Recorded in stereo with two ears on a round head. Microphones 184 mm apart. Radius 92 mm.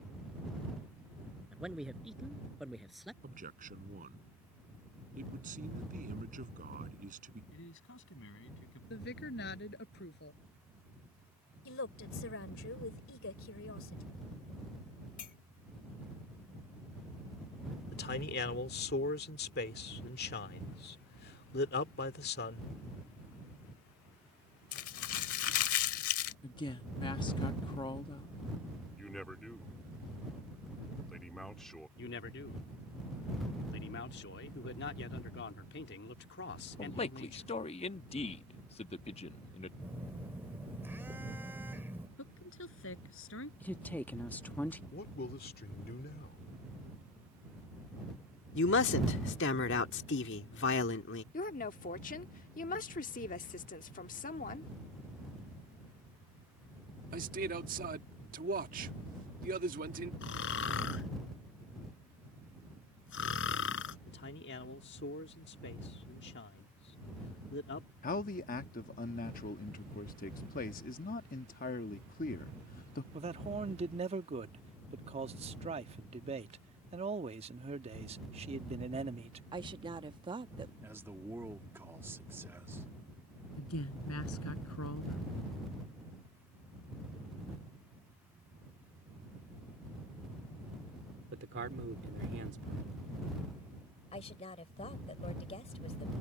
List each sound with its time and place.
1.5 s a man speaking: 5° right (ahead or behind); by 3.1 s centre (ahead or behind)
3.2 s a man speaking: 40° right (ahead or behind)
7.5 s a man speaking: 65° left (ahead or behind)
8.9 s a woman speaking: 50° left (ahead or behind)
11.7 s a woman speaking: 65° left (ahead or behind)
15.2 s a clink: 40° left (ahead or behind)
17.9 s a man speaking: 50° left (ahead or behind)
24.7 s crumpling: 80° left
26.4 s a woman speaking: 25° left (ahead or behind)
29.0 s a man speaking: centre (ahead or behind)
32.0 s a man speaking: 55° left (ahead or behind)
36.8 s a man speaking: 30° left (ahead or behind)
39.8 s a phone buzzing: 10° right (ahead or behind)
42.2 s a woman speaking: 70° left (ahead or behind)
43.6 s a woman speaking: 10° left (ahead or behind)
44.9 s a man speaking: 50° left (ahead or behind)
48.5 s a man speaking: 60° left (ahead or behind)
51.3 s a woman speaking: 40° left (ahead or behind)
57.1 s a man speaking: 40° right (ahead or behind)
60.2 s snoring: 60° left (ahead or behind)
64.1 s a man speaking: 55° left (ahead or behind)
68.0 s a man speaking: 40° left (ahead or behind)
73.1 s a man speaking: 30° right (ahead or behind)
79.5 s a woman speaking: 20° right (ahead or behind)
80.8 s a man speaking: 10° right (ahead or behind)
83.6 s a woman speaking: 80° left
91.3 s a man speaking: 55° right (ahead or behind)
94.1 s a woman speaking: 30° left (ahead or behind)